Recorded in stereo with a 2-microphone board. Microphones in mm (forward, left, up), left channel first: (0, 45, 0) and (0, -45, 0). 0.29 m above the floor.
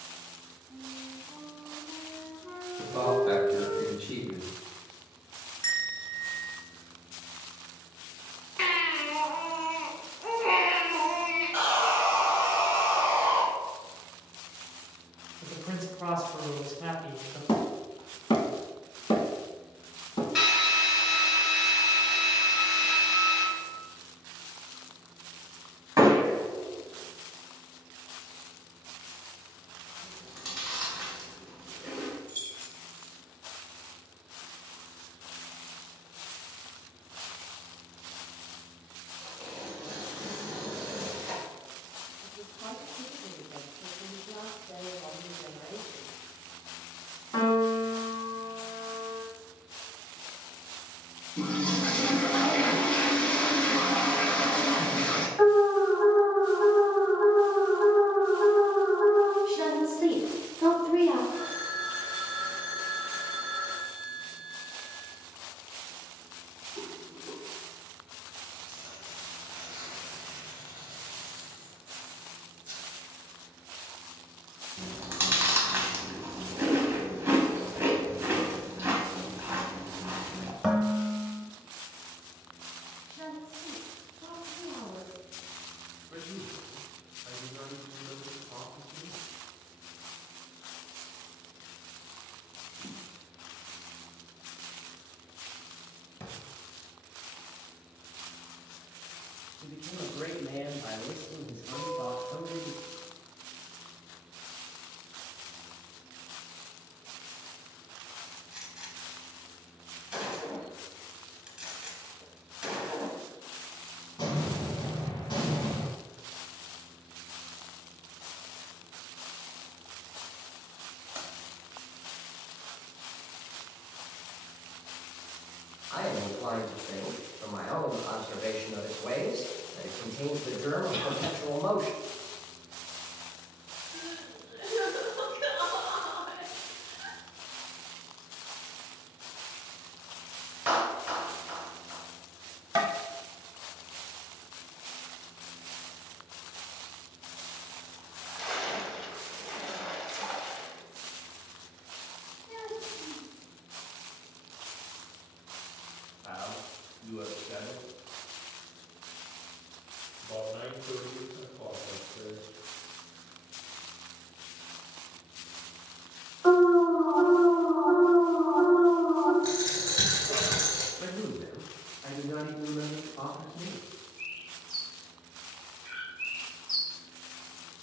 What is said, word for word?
The thought factor in achievement. The Prince Prospero was happy. He became a great man by listening his unthought, hungry. I am inclined to think, from my own observation of its ways, that it contains the germ of perpetual motion. You have said it. About nine thirty or ten o'clock, I'd say. But who then? I do not even remember the author's name.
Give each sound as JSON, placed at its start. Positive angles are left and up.
{"t": 0.7, "sound": "a flute", "side_deg": -5, "distance_m": 1.0}
{"t": 2.8, "sound": "a man speaking", "side_deg": -5, "distance_m": 1.7}
{"t": 5.6, "sound": "a bell", "side_deg": 50, "distance_m": 1.5}
{"t": 8.6, "sound": "a baby crying", "side_deg": 10, "distance_m": 1.0}
{"t": 11.5, "sound": "sawing", "side_deg": -25, "distance_m": 1.4}
{"t": 15.4, "sound": "a man speaking", "side_deg": 0, "distance_m": 1.1}
{"t": 17.5, "sound": "hammering", "side_deg": 70, "distance_m": 0.5}
{"t": 20.4, "sound": "a drill", "side_deg": -5, "distance_m": 1.1}
{"t": 26.0, "sound": "hammering", "side_deg": -45, "distance_m": 1.3}
{"t": 30.0, "sound": "chewing", "side_deg": 0, "distance_m": 1.4}
{"t": 32.3, "sound": "keys jangling", "side_deg": 25, "distance_m": 1.2}
{"t": 39.2, "sound": "tearing paper", "side_deg": -5, "distance_m": 1.7}
{"t": 42.2, "sound": "a woman speaking", "side_deg": 30, "distance_m": 1.0}
{"t": 47.3, "sound": "a piano", "side_deg": 60, "distance_m": 1.5}
{"t": 51.4, "sound": "a toilet flushing", "side_deg": 15, "distance_m": 0.7}
{"t": 55.4, "sound": "an alarm", "side_deg": -20, "distance_m": 1.0}
{"t": 59.5, "sound": "a woman speaking", "side_deg": 0, "distance_m": 1.8}
{"t": 61.3, "sound": "a phone ringing", "side_deg": -15, "distance_m": 1.0}
{"t": 66.8, "sound": "a rattle", "side_deg": -20, "distance_m": 1.7}
{"t": 68.7, "sound": "tearing paper", "side_deg": -25, "distance_m": 1.7}
{"t": 74.8, "sound": "chewing", "side_deg": -30, "distance_m": 0.6}
{"t": 80.6, "sound": "dishes clattering", "side_deg": -5, "distance_m": 0.7}
{"t": 83.0, "sound": "a woman speaking", "side_deg": -35, "distance_m": 1.6}
{"t": 86.1, "sound": "a man speaking", "side_deg": -20, "distance_m": 1.1}
{"t": 92.8, "sound": "a thud", "side_deg": 0, "distance_m": 1.8}
{"t": 96.2, "sound": "a drawer", "side_deg": 25, "distance_m": 0.6}
{"t": 99.6, "sound": "a man speaking", "side_deg": 25, "distance_m": 0.9}
{"t": 101.7, "sound": "a guitar", "side_deg": 25, "distance_m": 1.4}
{"t": 108.5, "sound": "a gunshot", "side_deg": -10, "distance_m": 0.8}
{"t": 114.2, "sound": "an explosion", "side_deg": 70, "distance_m": 1.1}
{"t": 121.2, "sound": "keys jangling", "side_deg": -25, "distance_m": 0.6}
{"t": 125.9, "sound": "a man speaking", "side_deg": 5, "distance_m": 0.9}
{"t": 130.9, "sound": "a cough", "side_deg": -15, "distance_m": 0.9}
{"t": 133.9, "sound": "crying", "side_deg": -45, "distance_m": 1.0}
{"t": 140.7, "sound": "a clap", "side_deg": -25, "distance_m": 0.7}
{"t": 142.8, "sound": "tapping", "side_deg": -45, "distance_m": 0.7}
{"t": 148.0, "sound": "a splash", "side_deg": 0, "distance_m": 0.7}
{"t": 152.5, "sound": "a child speaking", "side_deg": -5, "distance_m": 1.5}
{"t": 156.2, "sound": "a man speaking", "side_deg": 25, "distance_m": 0.9}
{"t": 160.2, "sound": "a man speaking", "side_deg": 15, "distance_m": 1.8}
{"t": 166.4, "sound": "an alarm", "side_deg": 0, "distance_m": 1.4}
{"t": 169.4, "sound": "a dropped coin", "side_deg": -45, "distance_m": 1.0}
{"t": 171.0, "sound": "a man speaking", "side_deg": 30, "distance_m": 1.2}
{"t": 174.2, "sound": "a bird", "side_deg": -5, "distance_m": 1.2}